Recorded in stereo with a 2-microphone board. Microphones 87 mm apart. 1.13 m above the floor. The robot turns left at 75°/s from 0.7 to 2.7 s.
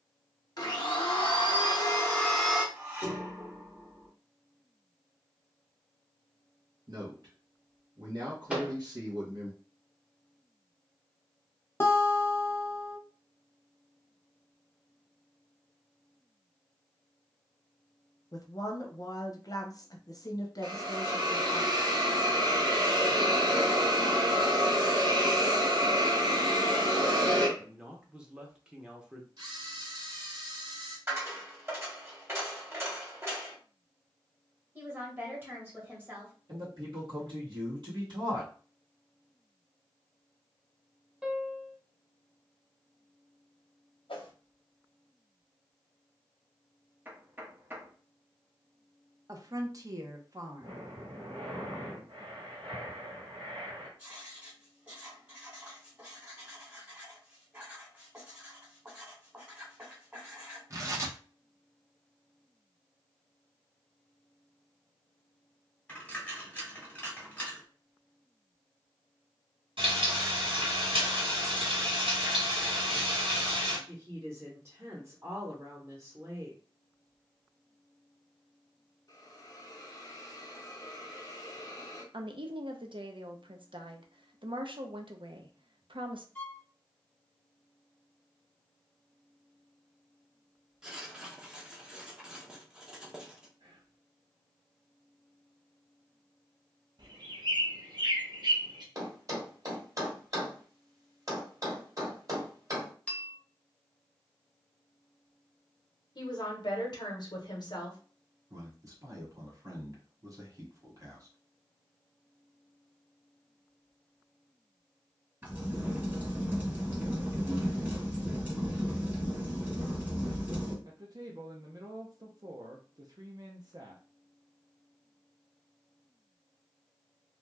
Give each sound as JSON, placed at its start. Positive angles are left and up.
{"t": 0.6, "sound": "a blender", "azimuth_deg": 130, "distance_m": 0.8}
{"t": 2.8, "sound": "dishes clattering", "side_deg": -25, "distance_m": 0.8}
{"t": 6.9, "sound": "a man speaking", "side_deg": -50, "distance_m": 0.9}
{"t": 8.5, "sound": "a microwave", "side_deg": -15, "distance_m": 0.9}
{"t": 11.8, "sound": "a guitar", "side_deg": 25, "distance_m": 0.6}
{"t": 18.3, "sound": "a woman speaking", "side_deg": 45, "distance_m": 0.6}
{"t": 20.6, "sound": "a hiss", "side_deg": -60, "distance_m": 0.9}
{"t": 27.6, "sound": "a man speaking", "side_deg": -10, "distance_m": 0.6}
{"t": 29.4, "sound": "a camera shutter", "side_deg": -50, "distance_m": 1.4}
{"t": 31.1, "sound": "a dropped coin", "side_deg": -30, "distance_m": 1.6}
{"t": 34.8, "sound": "a woman speaking", "side_deg": -25, "distance_m": 1.4}
{"t": 36.5, "sound": "a man speaking", "side_deg": -55, "distance_m": 1.2}
{"t": 41.2, "sound": "a piano", "side_deg": -5, "distance_m": 0.8}
{"t": 44.1, "sound": "a whoosh", "side_deg": 80, "distance_m": 0.7}
{"t": 47.0, "sound": "knocking", "side_deg": -25, "distance_m": 0.7}
{"t": 49.3, "sound": "a woman speaking", "side_deg": -40, "distance_m": 0.7}
{"t": 50.6, "sound": "breathing", "side_deg": -85, "distance_m": 1.5}
{"t": 54.0, "sound": "writing", "side_deg": -20, "distance_m": 1.7}
{"t": 60.7, "sound": "tearing paper", "side_deg": -35, "distance_m": 0.9}
{"t": 65.9, "sound": "a dropped coin", "side_deg": 20, "distance_m": 1.0}
{"t": 69.8, "sound": "frying", "side_deg": -75, "distance_m": 1.6}
{"t": 73.9, "sound": "a woman speaking", "side_deg": -30, "distance_m": 0.8}
{"t": 79.1, "sound": "a hiss", "side_deg": 40, "distance_m": 0.8}
{"t": 82.1, "sound": "a woman speaking", "side_deg": -70, "distance_m": 0.6}
{"t": 86.3, "sound": "a violin", "side_deg": 15, "distance_m": 0.8}
{"t": 90.8, "sound": "writing", "side_deg": -10, "distance_m": 0.7}
{"t": 93.6, "sound": "whispering", "side_deg": -70, "distance_m": 1.8}
{"t": 97.0, "sound": "a bird", "side_deg": -55, "distance_m": 0.7}
{"t": 99.0, "sound": "a thud", "side_deg": -40, "distance_m": 1.5}
{"t": 103.1, "sound": "a bell", "side_deg": 15, "distance_m": 0.6}
{"t": 106.2, "sound": "a woman speaking", "side_deg": 50, "distance_m": 0.8}
{"t": 108.5, "sound": "a man speaking", "side_deg": -40, "distance_m": 1.2}
{"t": 115.4, "sound": "a crack", "side_deg": -25, "distance_m": 1.7}
{"t": 120.8, "sound": "a man speaking", "side_deg": -50, "distance_m": 0.5}